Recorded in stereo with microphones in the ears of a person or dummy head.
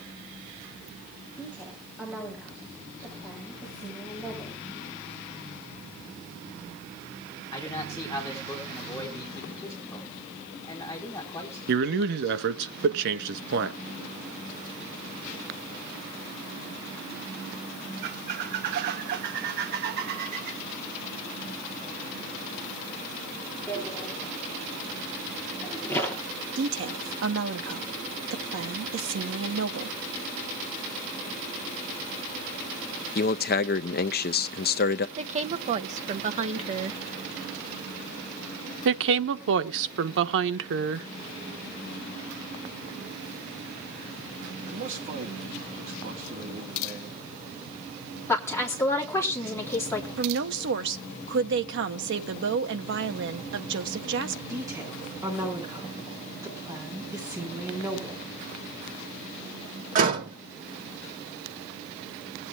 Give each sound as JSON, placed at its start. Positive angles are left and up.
{"t": 1.4, "sound": "a woman speaking", "side_deg": -10, "distance_m": 8.5}
{"t": 7.5, "sound": "a man speaking", "side_deg": 15, "distance_m": 5.0}
{"t": 11.7, "sound": "a man speaking", "side_deg": -65, "distance_m": 1.9}
{"t": 18.0, "sound": "a squeak", "side_deg": -55, "distance_m": 1.2}
{"t": 23.7, "sound": "a drawer", "side_deg": 10, "distance_m": 8.0}
{"t": 26.6, "sound": "a woman speaking", "side_deg": -70, "distance_m": 1.4}
{"t": 33.1, "sound": "a man speaking", "side_deg": 45, "distance_m": 0.6}
{"t": 35.2, "sound": "a woman speaking", "side_deg": -40, "distance_m": 0.9}
{"t": 38.9, "sound": "a woman speaking", "side_deg": -75, "distance_m": 1.1}
{"t": 44.6, "sound": "a man speaking", "side_deg": -55, "distance_m": 4.5}
{"t": 48.3, "sound": "a woman speaking", "side_deg": 10, "distance_m": 3.5}
{"t": 50.2, "sound": "a woman speaking", "side_deg": -65, "distance_m": 1.3}
{"t": 54.5, "sound": "a woman speaking", "side_deg": -20, "distance_m": 10.0}
{"t": 60.0, "sound": "a door slam", "side_deg": -45, "distance_m": 1.9}